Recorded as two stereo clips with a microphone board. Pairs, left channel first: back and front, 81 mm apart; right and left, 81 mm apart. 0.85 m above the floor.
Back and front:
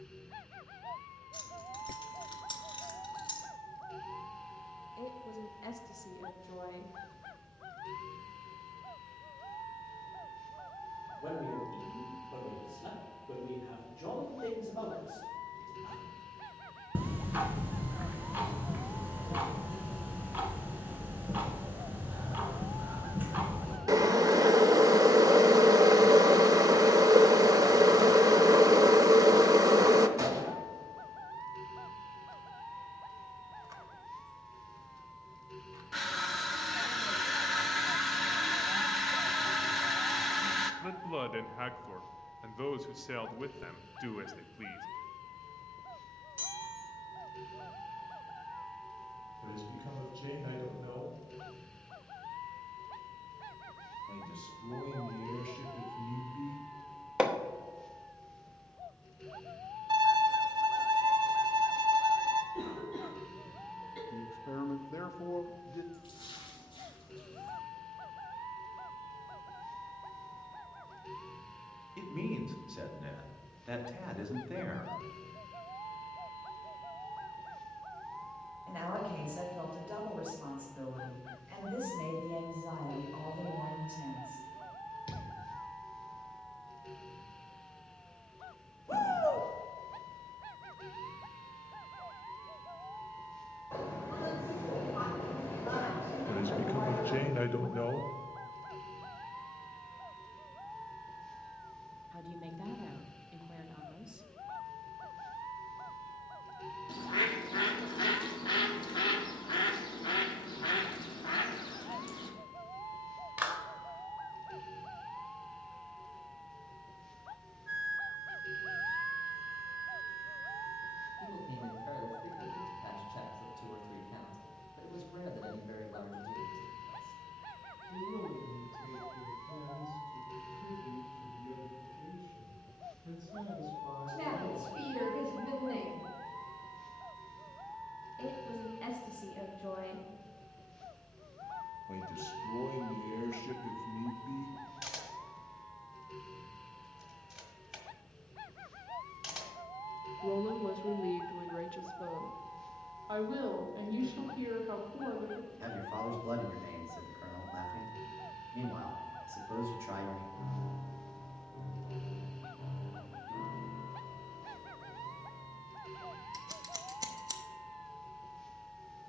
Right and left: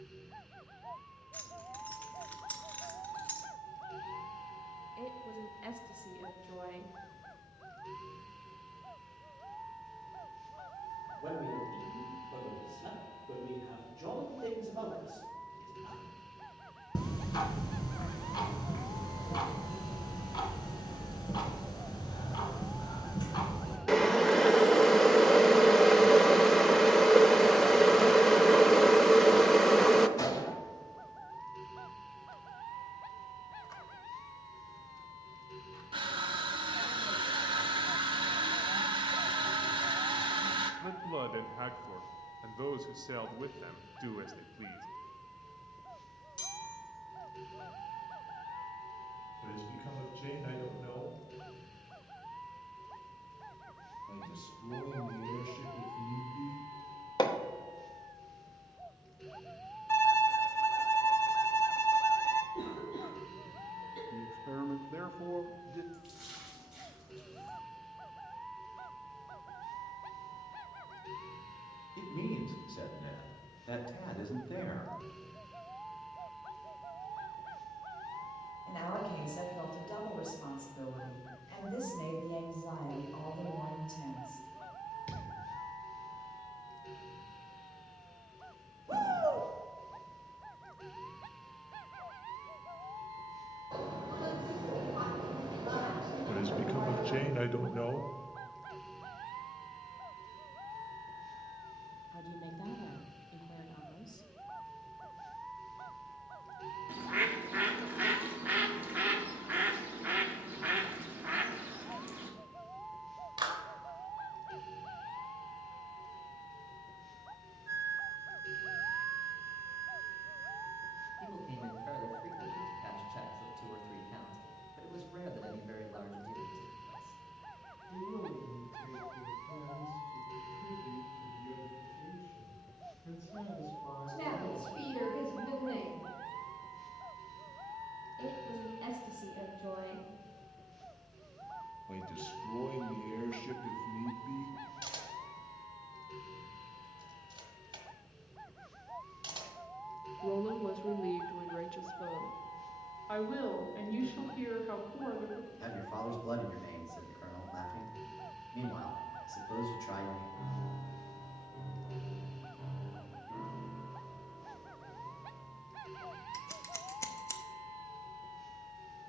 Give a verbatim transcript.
It was an ecstasy of joy. When we are eating, when we snack, when we have jolly things about us, it's fun. Let Blood and Hagthorpe, and those who sailed with them, do as they please. What has become of Jane, I don't know. Like this boy in the airship with Ruby. The experiment, therefore, did... It means, said Ned, that Tad isn't there. In our case, I felt a double responsibility, and this made the anxiety all the more intense. What has become of Jane, I don't know. How do you make that out? Inquired Amos. People came in fairly frequently to cash checks of two or three pounds, but it was rare that any very large deal took place. Will you take your plans to contribute to the edification and satisfy Tad's fear is winning. It was an ecstasy of joy. By destroying the airship if need be. Roland was relieved when Rachel spoke. I will, and you shall hear how poor little... Have your father's blood in your veins, said the colonel, laughing. Meanwhile, suppose you try your...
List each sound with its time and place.
1.3 s keys jangling: 160° right, 0.9 m
5.0 s a woman speaking: 160° left, 1.0 m
11.1 s a man speaking: 135° left, 3 m
16.9 s ticking: 65° right, 1.6 m
23.9 s boiling: 5° right, 0.7 m
30.2 s a gunshot: 50° right, 1.1 m
35.9 s crushing: 90° left, 0.8 m
40.8 s a man speaking: 90° left, 0.5 m
46.4 s a chime: 65° right, 3.5 m
49.4 s a man speaking: 25° right, 2.5 m
54.1 s a man speaking: 105° right, 2 m
57.2 s hammering: 75° right, 0.9 m
59.9 s a violin: 30° right, 0.9 m
62.5 s a cough: 100° right, 1.4 m
64.1 s a man speaking: 145° left, 0.7 m
65.9 s a splash: 175° left, 2.5 m
72.0 s a man speaking: 80° right, 1.6 m
78.7 s a woman speaking: 70° right, 4 m
85.1 s a thud: 165° right, 1.9 m
88.9 s a shout: 130° left, 1.1 m
93.7 s a bird: 120° left, 1.8 m
96.3 s a man speaking: 150° right, 0.7 m
102.1 s a woman speaking: 80° right, 1.0 m
106.9 s a bird: 160° left, 1.2 m
113.4 s a clap: 75° left, 1.6 m
117.7 s a flute: 75° left, 1.0 m
121.2 s a man speaking: 170° left, 2 m
127.9 s a man speaking: 40° right, 3.5 m
134.1 s a woman speaking: 85° right, 4.5 m
138.2 s a woman speaking: 105° left, 1.3 m
141.9 s a man speaking: 155° right, 1.1 m
144.8 s a camera shutter: 85° left, 1.6 m
150.2 s a woman speaking: 145° right, 0.6 m
153.1 s a woman speaking: 20° right, 1.7 m
155.6 s a man speaking: 55° right, 2 m
160.3 s a piano: 175° right, 2.5 m
166.3 s scissors: 40° right, 0.8 m